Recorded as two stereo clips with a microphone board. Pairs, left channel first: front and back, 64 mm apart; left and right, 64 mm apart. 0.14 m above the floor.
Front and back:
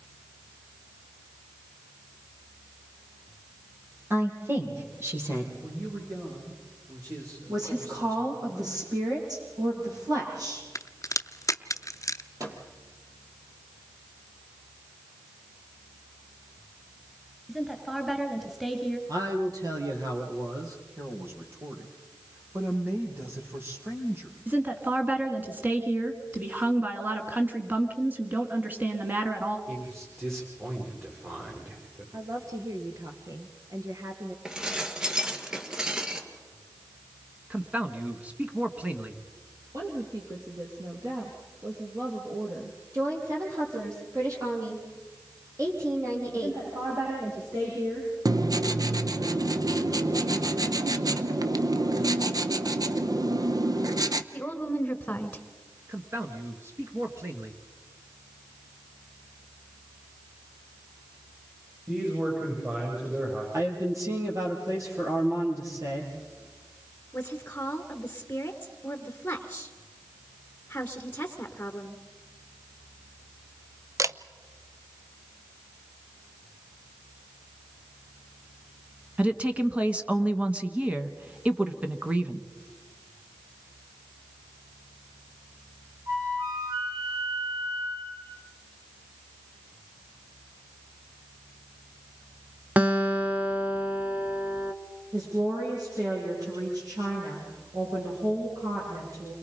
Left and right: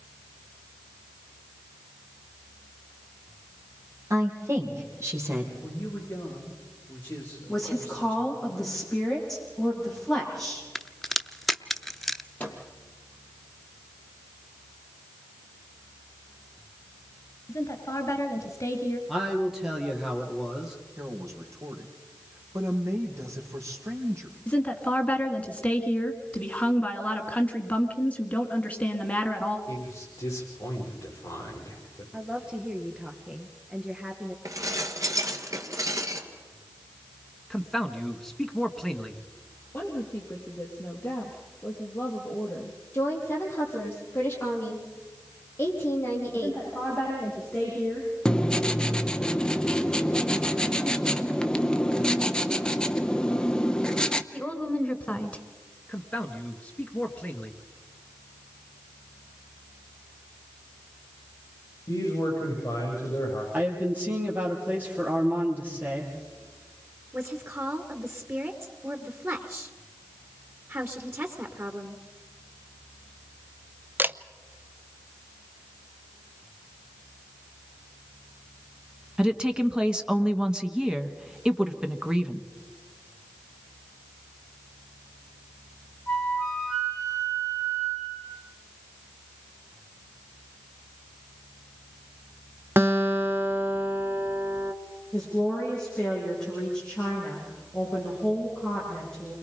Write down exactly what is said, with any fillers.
"I think," she said, "when you were young, was his, was his call of the spirit or of the flesh?" Isn't that far better than to stay here? I will tell you how it was. Carol was retorting. But a maid does it for strangers. Isn't that far better than to stay here, to be hung by a lot of country bumpkins who don't understand the matter at all? He was disappointed to find that... I love to hear you talking, and your happiness... Confound you, speak more plainly. One of the secrets of this, no doubt, was his love of order. Joined seventh Hussars, British Army, eighteen ninety-eight. Isn't that far better than to stay here? The old woman replied, "Confound you, speak more plainly." These were confined to their hearts. I have been seeing about a place for Armand to stay. Was his call of the spirit or of the flesh? How should he test that problem? Had it taken place only once a year, it would have been a grievance. His glorious failure to reach China opened a whole continent to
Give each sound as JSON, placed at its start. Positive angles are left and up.
{"t": 4.1, "sound": "a woman speaking", "azimuth_deg": -130, "distance_m": 4.0}
{"t": 5.6, "sound": "a man speaking", "azimuth_deg": 155, "distance_m": 8.0}
{"t": 7.5, "sound": "a woman speaking", "azimuth_deg": 175, "distance_m": 8.0}
{"t": 10.8, "sound": "a crack", "azimuth_deg": 5, "distance_m": 0.6}
{"t": 12.4, "sound": "a microwave", "azimuth_deg": 155, "distance_m": 3.0}
{"t": 17.5, "sound": "a woman speaking", "azimuth_deg": 90, "distance_m": 1.9}
{"t": 19.1, "sound": "a man speaking", "azimuth_deg": -175, "distance_m": 4.0}
{"t": 21.0, "sound": "a man speaking", "azimuth_deg": -130, "distance_m": 4.5}
{"t": 24.5, "sound": "a woman speaking", "azimuth_deg": 145, "distance_m": 1.9}
{"t": 29.7, "sound": "a man speaking", "azimuth_deg": 135, "distance_m": 9.5}
{"t": 32.1, "sound": "a woman speaking", "azimuth_deg": -165, "distance_m": 2.5}
{"t": 34.5, "sound": "dishes clattering", "azimuth_deg": -105, "distance_m": 1.6}
{"t": 37.5, "sound": "a man speaking", "azimuth_deg": 170, "distance_m": 1.2}
{"t": 39.7, "sound": "a woman speaking", "azimuth_deg": 145, "distance_m": 3.0}
{"t": 42.9, "sound": "a woman speaking", "azimuth_deg": 145, "distance_m": 6.0}
{"t": 46.4, "sound": "a woman speaking", "azimuth_deg": 165, "distance_m": 7.5}
{"t": 48.2, "sound": "writing", "azimuth_deg": 170, "distance_m": 0.8}
{"t": 54.3, "sound": "a woman speaking", "azimuth_deg": 40, "distance_m": 1.3}
{"t": 55.9, "sound": "a man speaking", "azimuth_deg": 155, "distance_m": 1.9}
{"t": 61.9, "sound": "a man speaking", "azimuth_deg": 125, "distance_m": 8.0}
{"t": 63.5, "sound": "a man speaking", "azimuth_deg": -150, "distance_m": 4.5}
{"t": 67.1, "sound": "a woman speaking", "azimuth_deg": -55, "distance_m": 1.8}
{"t": 74.0, "sound": "a camera shutter", "azimuth_deg": -145, "distance_m": 0.6}
{"t": 79.2, "sound": "a woman speaking", "azimuth_deg": -150, "distance_m": 1.1}
{"t": 86.1, "sound": "a flute", "azimuth_deg": 165, "distance_m": 4.5}
{"t": 92.8, "sound": "a guitar", "azimuth_deg": -125, "distance_m": 1.2}
{"t": 95.1, "sound": "a woman speaking", "azimuth_deg": 170, "distance_m": 8.0}